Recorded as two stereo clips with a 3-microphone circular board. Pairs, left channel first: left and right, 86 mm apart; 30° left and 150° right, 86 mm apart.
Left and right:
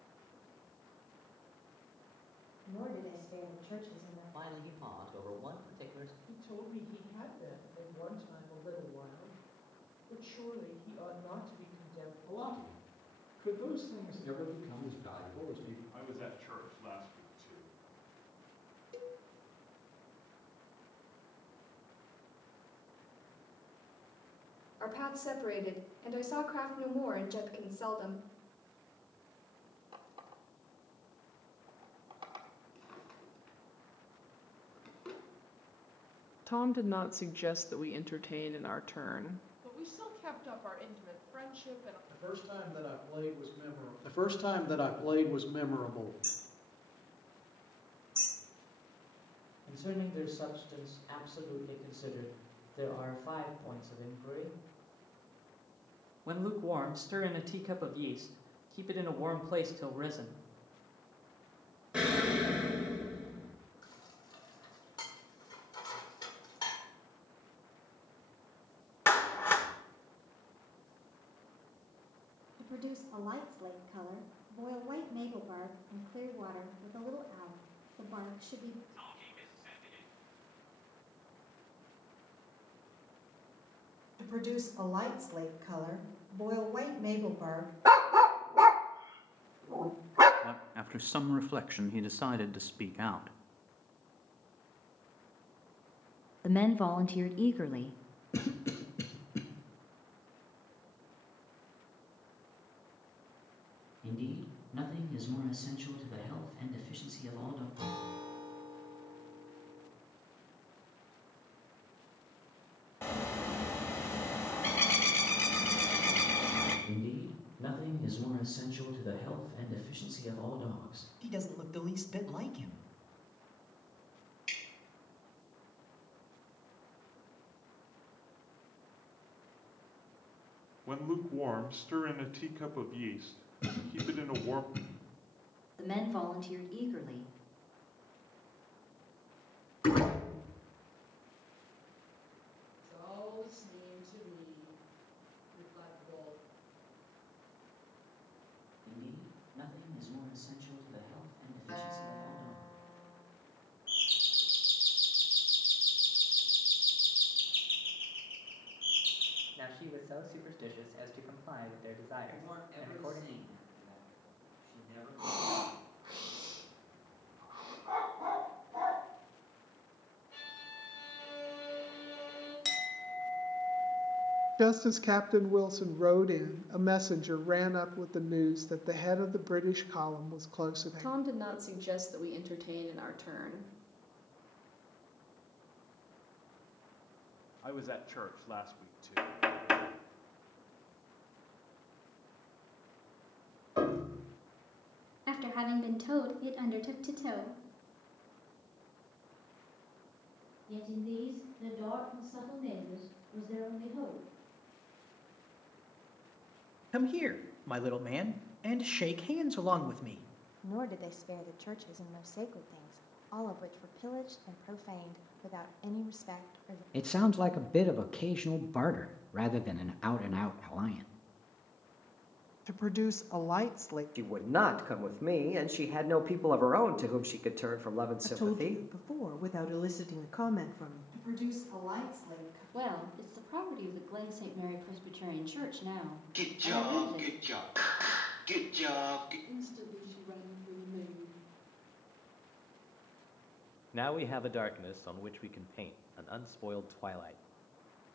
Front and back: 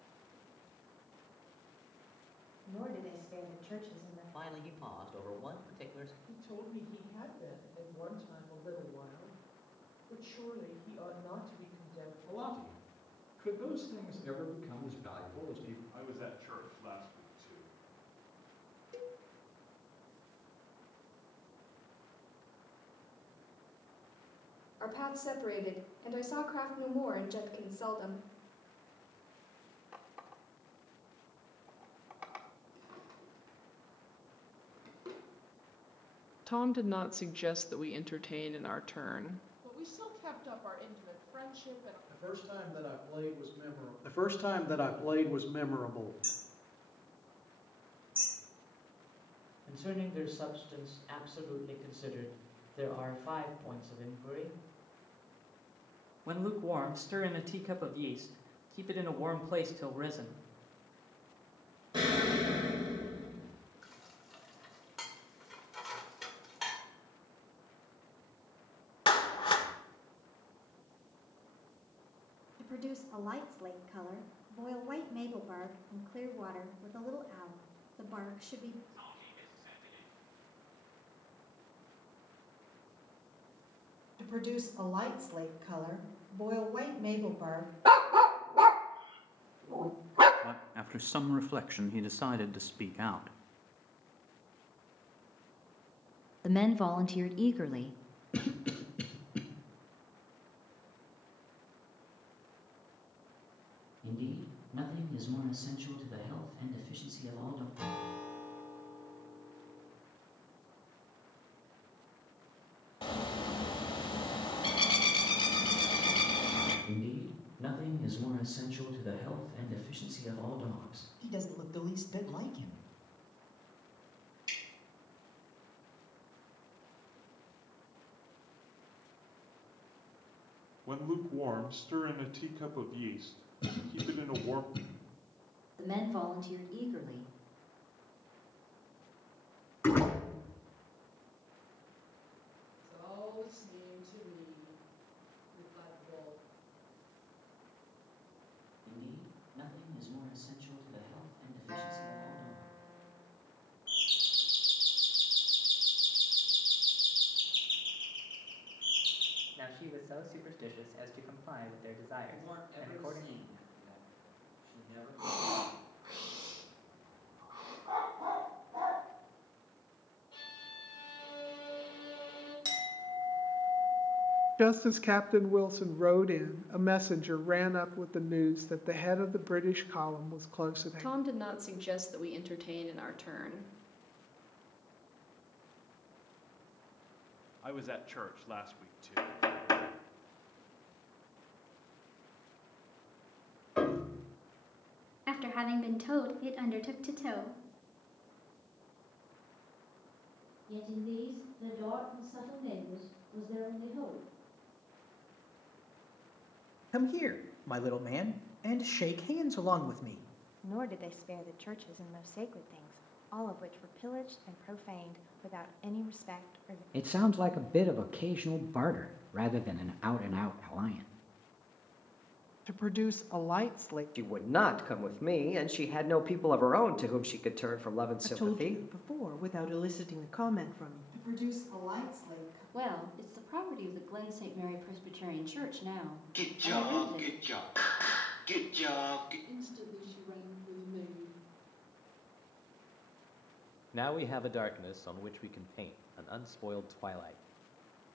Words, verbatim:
Nor did I stay at the churches in the... Finally, he paused over one particular... He told me he had been, at one time, a little while. But surely he ought not to be condemned. Philosophy. Could those things ever become as valuable as people? I was at church last week, too. Our paths separated, and I saw Kraft no more and Judkins seldom. Tom did not suggest that we entertain in our turn. But we still kept up our intimate friendship and... The first time that I played was memorable. The first time that I played was memorable. Concerning their substance, absolutely considered, there are five points of inquiry. When lukewarm, stir in a teacup of yeast. Keep it in a warm place till risen. To produce a light slate color, boil white maple bark in clear water with a little alum. The bark should be... To produce a light slate color, boil white maple bark. But after some reflection, he decided to speak out. The men volunteered eagerly. Indeed, nothing is more essential to the health and efficiency of all doctors. Indeed, nothing is more essential to the health and efficiency of all dogs. He doesn't look the least bit like him. When lukewarm, stir in a teacup of yeast. Keep it in a warm... The men volunteered eagerly. It's all the same to me, replied the bull. Indeed, nothing is more essential to the health and efficiency of all dogs. Now she was so superstitious as to comply with their desires, and accordingly... She never... Just as Captain Wilson rode in, a messenger ran up with the news that the head of the British column was close at hand. Tom did not suggest that we entertain in our turn. I was at church last week, too. After having been towed, it undertook to tow. Yet in these, the dark and subtle neighbors, was their only hope. Come here, my little man, and shake hands along with me. Nor did they spare the churches and most sacred things, all of which were pillaged and profaned without any respect or... It sounds like a bit of occasional barter, rather than an out-and-out alliance. To produce a light slate... She would not come with me, and she had no people of her own to whom she could turn for love and sympathy. I told you before, without eliciting a comment from you. To produce a light slate... Well, it's the property of the Glen Saint Mary Presbyterian Church now. Good job, good job, good job. Instantly she ran for the maid. Now we have a darkness on which we can paint an unspoiled twilight.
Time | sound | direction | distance
2.7 | a woman speaking | 130° left | 3 m
4.3 | a man speaking | 60° right | 1.6 m
6.3 | a woman speaking | 75° left | 3 m
12.3 | a man speaking | 115° left | 6 m
15.9 | a man speaking | straight behind | 7.5 m
18.9 | a cowbell | 105° right | 1.2 m
24.8 | a woman speaking | 55° left | 2 m
29.9 | a running tap | 80° right | 1.5 m
32.8 | a drawer | 170° left | 3 m
36.5 | a woman speaking | 95° left | 0.6 m
39.6 | a woman speaking | 160° right | 1.9 m
42.1 | a man speaking | 120° right | 4 m
44.0 | a man speaking | 90° left | 1.5 m
46.2 | hammering | 150° right | 5.5 m
49.7 | a man speaking | 130° left | 3.5 m
56.3 | a man speaking | 110° right | 1.4 m
61.9 | an explosion | 170° right | 4 m
63.8 | dishes clattering | 120° left | 1.9 m
69.1 | a clap | 30° left | 1.6 m
72.6 | a woman speaking | 90° right | 1.4 m
78.9 | whispering | 170° right | 0.7 m
84.2 | a woman speaking | 135° right | 3 m
87.8 | a dog barking | 140° right | 0.8 m
90.4 | a man speaking | 130° right | 0.6 m
96.4 | a woman speaking | 100° left | 0.6 m
98.3 | a cough | 90° left | 1.1 m
104.0 | a man speaking | 175° left | 7.5 m
107.8 | a guitar | 80° right | 1.7 m
113.0 | a bird | 30° left | 2 m
116.9 | a man speaking | 120° left | 3 m
121.2 | a man speaking | straight ahead | 1.9 m
124.5 | dripping | 175° left | 6.5 m
130.9 | a man speaking | 160° right | 1.2 m
133.6 | a cough | 25° left | 3 m
135.8 | a woman speaking | 175° left | 2.5 m
139.8 | a door slam | 95° left | 6 m
142.8 | a woman speaking | 130° right | 8 m
148.8 | a man speaking | 135° right | 5 m
151.7 | a guitar | 155° left | 3.5 m
153.9 | a doorbell | 150° right | 3 m
159.6 | a man speaking | 115° right | 1.8 m
162.3 | a man speaking | 150° right | 6.5 m
165.2 | breathing | 120° right | 5 m
167.8 | a dog barking | 130° right | 9 m
170.3 | a violin | 30° left | 3 m
172.7 | a clink | straight behind | 2.5 m
174.6 | a woman speaking | 90° right | 0.6 m
181.0 | a woman speaking | 70° right | 1.5 m
187.6 | a man speaking | 115° left | 1.0 m
189.2 | knocking | 10° right | 1.0 m
193.8 | a piano | 50° right | 1.1 m
195.3 | a woman speaking | 80° right | 1.6 m
200.7 | a woman speaking | 170° right | 6.5 m
206.9 | a man speaking | 10° right | 0.9 m
210.6 | a woman speaking | 95° left | 0.9 m
216.9 | a man speaking | 160° left | 0.6 m
222.7 | a woman speaking | 75° left | 0.5 m
224.2 | a man speaking | 40° right | 0.8 m
228.2 | a woman speaking | 100° left | 0.8 m
231.1 | a woman speaking | 130° right | 6.5 m
232.7 | a woman speaking | 115° right | 1.9 m
236.3 | singing | 30° right | 1.4 m
239.5 | a woman speaking | 145° right | 2.5 m
243.9 | a man speaking | 45° left | 0.6 m